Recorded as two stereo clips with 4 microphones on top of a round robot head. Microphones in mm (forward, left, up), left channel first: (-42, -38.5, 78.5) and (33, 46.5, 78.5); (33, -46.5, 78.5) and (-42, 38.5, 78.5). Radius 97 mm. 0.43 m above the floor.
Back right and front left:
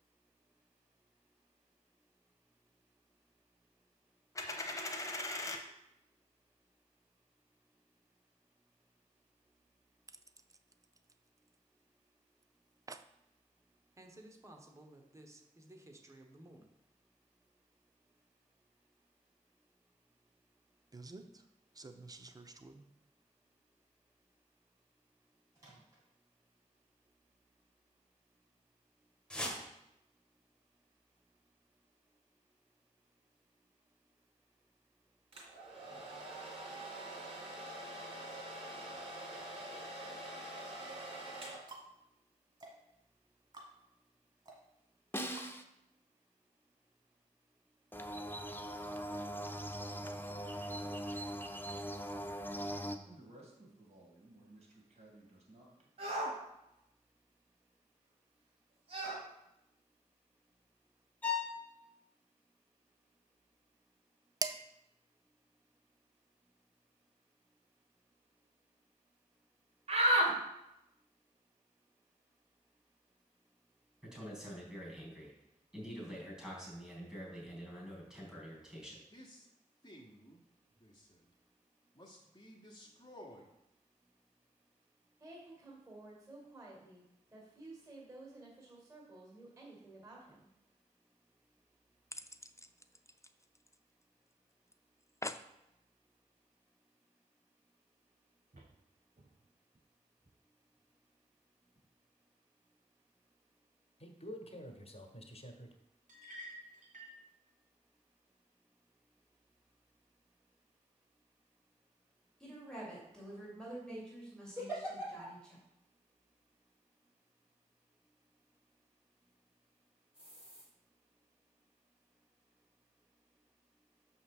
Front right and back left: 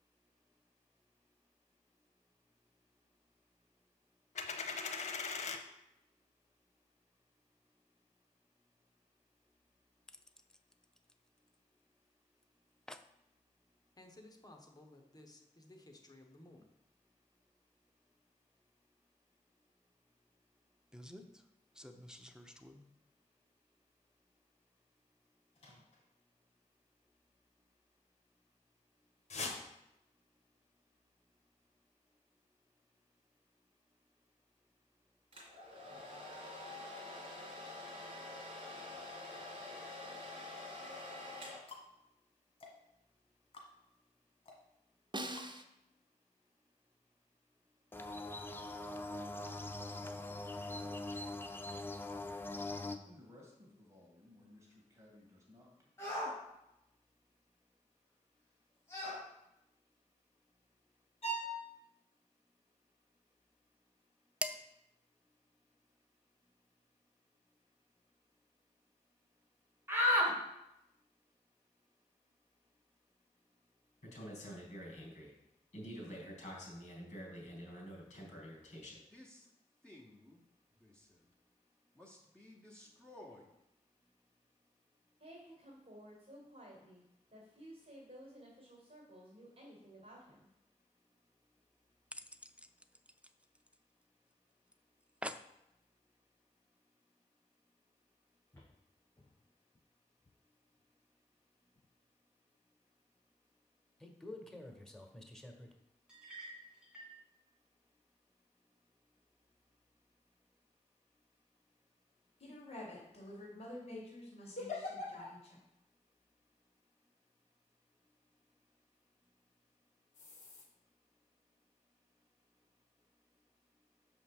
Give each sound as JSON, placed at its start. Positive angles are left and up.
{"t": 4.3, "sound": "a dropped coin", "azimuth_deg": -70, "distance_m": 0.7}
{"t": 10.1, "sound": "keys jangling", "azimuth_deg": 30, "distance_m": 0.5}
{"t": 14.0, "sound": "a man speaking", "azimuth_deg": -5, "distance_m": 1.3}
{"t": 20.9, "sound": "a man speaking", "azimuth_deg": 55, "distance_m": 0.9}
{"t": 25.6, "sound": "a microwave", "azimuth_deg": -15, "distance_m": 3.5}
{"t": 29.3, "sound": "a whoosh", "azimuth_deg": -50, "distance_m": 1.4}
{"t": 35.3, "sound": "a hair dryer", "azimuth_deg": 90, "distance_m": 2.5}
{"t": 41.7, "sound": "ticking", "azimuth_deg": -5, "distance_m": 1.5}
{"t": 45.1, "sound": "a snare drum", "azimuth_deg": 165, "distance_m": 0.8}
{"t": 47.9, "sound": "a bird", "azimuth_deg": -90, "distance_m": 0.8}
{"t": 53.1, "sound": "a man speaking", "azimuth_deg": 65, "distance_m": 2.5}
{"t": 56.0, "sound": "a shout", "azimuth_deg": 20, "distance_m": 2.5}
{"t": 61.2, "sound": "a violin", "azimuth_deg": -55, "distance_m": 1.9}
{"t": 64.4, "sound": "dishes clattering", "azimuth_deg": 60, "distance_m": 0.6}
{"t": 69.9, "sound": "a shout", "azimuth_deg": 65, "distance_m": 2.0}
{"t": 74.0, "sound": "a man speaking", "azimuth_deg": -35, "distance_m": 4.0}
{"t": 79.1, "sound": "a man speaking", "azimuth_deg": -125, "distance_m": 1.3}
{"t": 85.2, "sound": "a woman speaking", "azimuth_deg": 105, "distance_m": 2.5}
{"t": 92.1, "sound": "keys jangling", "azimuth_deg": -160, "distance_m": 0.5}
{"t": 98.5, "sound": "footsteps", "azimuth_deg": 25, "distance_m": 1.8}
{"t": 104.0, "sound": "a man speaking", "azimuth_deg": -135, "distance_m": 1.4}
{"t": 106.1, "sound": "a clink", "azimuth_deg": 50, "distance_m": 2.5}
{"t": 112.4, "sound": "a woman speaking", "azimuth_deg": -50, "distance_m": 2.5}
{"t": 114.6, "sound": "a giggle", "azimuth_deg": -25, "distance_m": 3.5}
{"t": 120.1, "sound": "a hiss", "azimuth_deg": -35, "distance_m": 3.0}